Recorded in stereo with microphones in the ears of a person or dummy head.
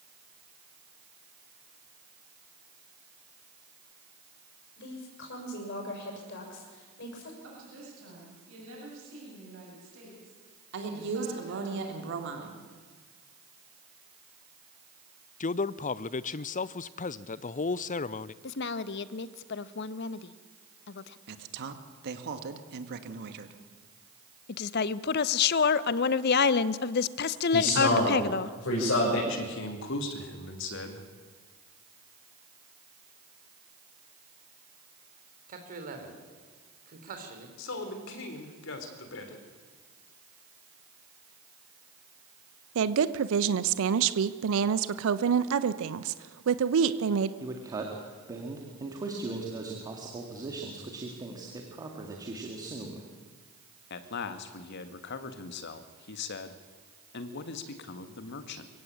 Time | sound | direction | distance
4.8 | a woman speaking | 70° left (ahead or behind) | 6.5 m
7.4 | a woman speaking | 80° right | 7 m
10.7 | a woman speaking | 70° right (ahead or behind) | 3 m
15.4 | a man speaking | 35° left (ahead or behind) | 0.5 m
18.4 | a woman speaking | 65° left (ahead or behind) | 1.0 m
21.3 | a man speaking | 60° right (ahead or behind) | 2 m
24.5 | a woman speaking | 60° left (ahead or behind) | 0.8 m
27.5 | a man speaking | 85° left | 6.5 m
29.3 | a man speaking | 70° left (ahead or behind) | 2.5 m
35.5 | a man speaking | 50° right (ahead or behind) | 4 m
37.6 | a man speaking | 75° left (ahead or behind) | 3.5 m
42.8 | a woman speaking | 75° right (ahead or behind) | 0.8 m
47.4 | a man speaking | 20° right (ahead or behind) | 2.0 m
53.9 | a man speaking | 60° left (ahead or behind) | 1.6 m